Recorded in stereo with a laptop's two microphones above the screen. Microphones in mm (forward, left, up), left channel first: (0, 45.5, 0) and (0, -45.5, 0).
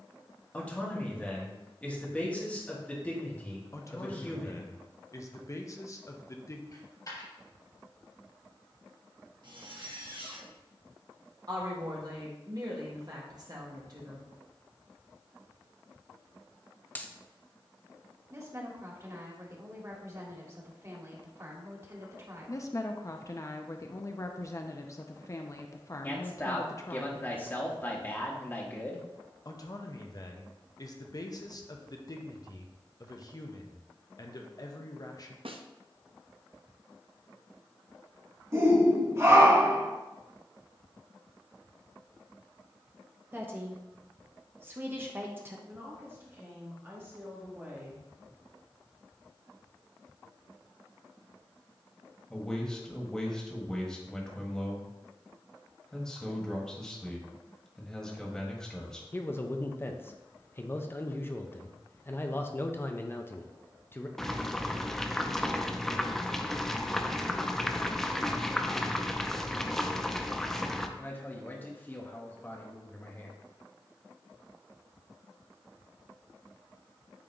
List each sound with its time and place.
0.5 s a man speaking: 15° left (ahead or behind), 1.3 m
3.7 s a man speaking: 35° left (ahead or behind), 0.8 m
6.7 s a dropped coin: 45° left (ahead or behind), 3.5 m
9.4 s a zipper: 55° right (ahead or behind), 1.1 m
11.5 s a woman speaking: 45° right (ahead or behind), 1.5 m
16.9 s a dropped coin: 20° left (ahead or behind), 0.5 m
18.3 s a woman speaking: 35° right (ahead or behind), 1.7 m
22.5 s a woman speaking: 35° left (ahead or behind), 0.6 m
26.0 s a man speaking: 20° left (ahead or behind), 1.1 m
29.4 s a man speaking: 45° left (ahead or behind), 0.8 m
35.5 s a snare drum: 75° right (ahead or behind), 0.5 m
38.5 s a shout: 30° right (ahead or behind), 2 m
43.3 s a woman speaking: 20° right (ahead or behind), 0.7 m
45.7 s a woman speaking: 25° right (ahead or behind), 1.4 m
52.3 s a man speaking: 5° left (ahead or behind), 1.5 m
59.1 s a man speaking: 25° left (ahead or behind), 0.6 m
64.2 s boiling: 5° left (ahead or behind), 0.6 m
71.0 s a man speaking: 20° left (ahead or behind), 1.0 m